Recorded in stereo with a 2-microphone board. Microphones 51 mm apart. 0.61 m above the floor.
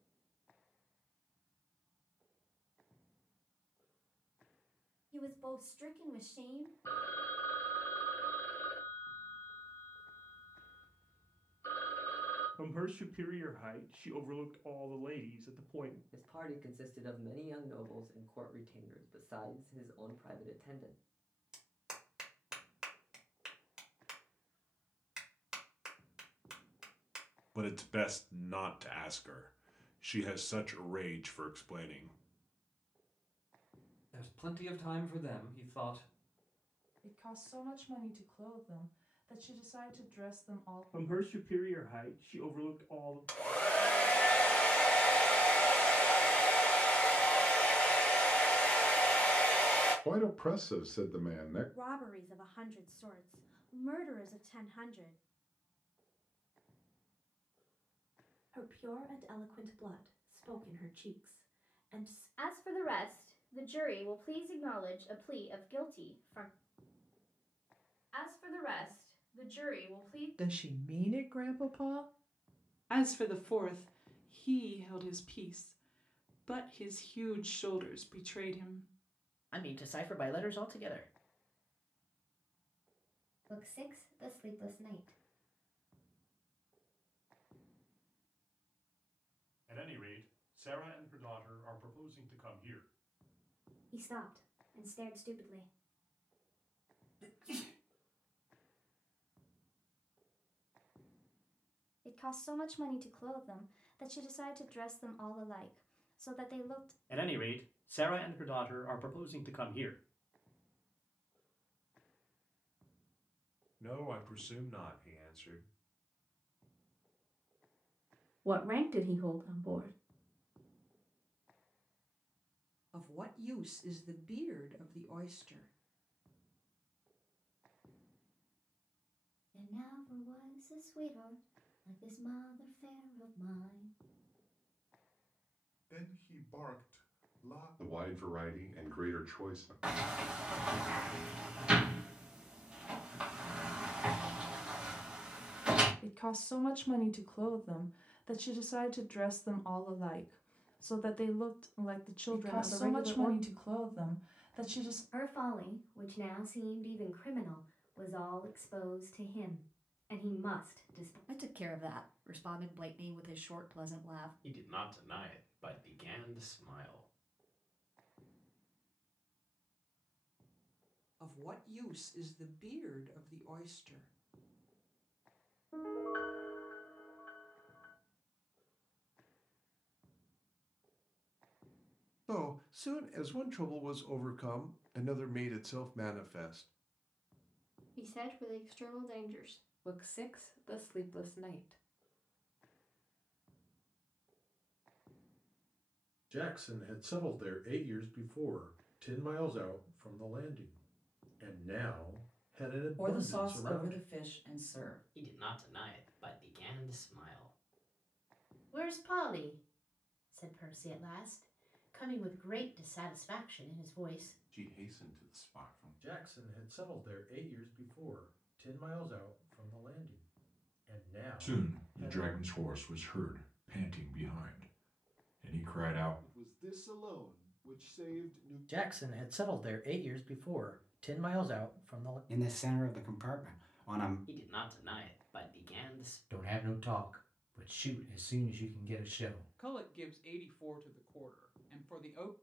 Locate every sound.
5.1 s a woman speaking: 30° right (ahead or behind), 1.7 m
6.8 s a phone ringing: 60° left (ahead or behind), 0.9 m
12.6 s a man speaking: 20° right (ahead or behind), 0.6 m
16.1 s a man speaking: 20° right (ahead or behind), 1.0 m
21.5 s a clap: 15° right (ahead or behind), 1.3 m
27.6 s a man speaking: centre (ahead or behind), 0.5 m
34.1 s a man speaking: 35° left (ahead or behind), 1.2 m
37.0 s a woman speaking: 25° right (ahead or behind), 2 m
40.9 s a man speaking: 55° left (ahead or behind), 1.6 m
43.3 s a hair dryer: 30° left (ahead or behind), 0.9 m
50.0 s a man speaking: 20° left (ahead or behind), 0.6 m
51.7 s a woman speaking: 15° left (ahead or behind), 0.7 m
58.5 s a woman speaking: 30° right (ahead or behind), 1.6 m
62.4 s a woman speaking: 40° left (ahead or behind), 1.4 m
68.1 s a woman speaking: 10° left (ahead or behind), 2 m
70.4 s a woman speaking: 20° right (ahead or behind), 0.6 m
72.9 s a woman speaking: 20° left (ahead or behind), 0.8 m
79.5 s a man speaking: 40° left (ahead or behind), 0.9 m
83.5 s a woman speaking: 20° right (ahead or behind), 2 m
89.7 s a man speaking: 30° right (ahead or behind), 1.9 m
93.9 s a woman speaking: 40° right (ahead or behind), 1.3 m
97.2 s a sneeze: 15° right (ahead or behind), 1.2 m
102.0 s a woman speaking: 20° left (ahead or behind), 0.8 m
107.1 s a man speaking: 40° left (ahead or behind), 0.9 m
113.8 s a man speaking: 10° left (ahead or behind), 1.0 m
118.5 s a woman speaking: 50° right (ahead or behind), 0.9 m
122.9 s a woman speaking: 10° right (ahead or behind), 0.7 m
129.5 s a woman speaking: 30° left (ahead or behind), 1.5 m
135.9 s a man speaking: 40° left (ahead or behind), 1.2 m
137.8 s a man speaking: 20° right (ahead or behind), 1.5 m
139.8 s a sliding door: 20° right (ahead or behind), 0.8 m
146.0 s a woman speaking: 25° left (ahead or behind), 0.6 m
152.3 s a woman speaking: 20° right (ahead or behind), 1.0 m
155.1 s a woman speaking: 50° left (ahead or behind), 1.6 m
161.3 s a woman speaking: 30° right (ahead or behind), 0.7 m
164.4 s a man speaking: centre (ahead or behind), 1.8 m
171.2 s a woman speaking: 5° right (ahead or behind), 1.0 m
175.7 s a piano: 40° left (ahead or behind), 0.9 m
182.3 s a man speaking: centre (ahead or behind), 0.6 m
188.0 s a woman speaking: 10° left (ahead or behind), 0.8 m
189.8 s a woman speaking: 30° left (ahead or behind), 0.8 m
196.3 s a man speaking: 15° right (ahead or behind), 0.9 m
203.0 s a woman speaking: 40° left (ahead or behind), 1.8 m
205.2 s a man speaking: 10° left (ahead or behind), 2.0 m
208.7 s a woman speaking: 35° left (ahead or behind), 2 m
214.5 s a man speaking: 5° right (ahead or behind), 1.3 m
216.0 s a man speaking: 30° right (ahead or behind), 1.1 m
221.4 s a man speaking: 20° right (ahead or behind), 2 m
226.2 s a man speaking: 20° right (ahead or behind), 1.2 m
228.7 s a man speaking: 20° right (ahead or behind), 0.8 m
232.3 s a man speaking: 5° left (ahead or behind), 0.9 m
234.3 s a man speaking: 45° left (ahead or behind), 1.1 m
236.3 s a man speaking: 40° right (ahead or behind), 1.5 m
239.6 s a woman speaking: 20° left (ahead or behind), 0.7 m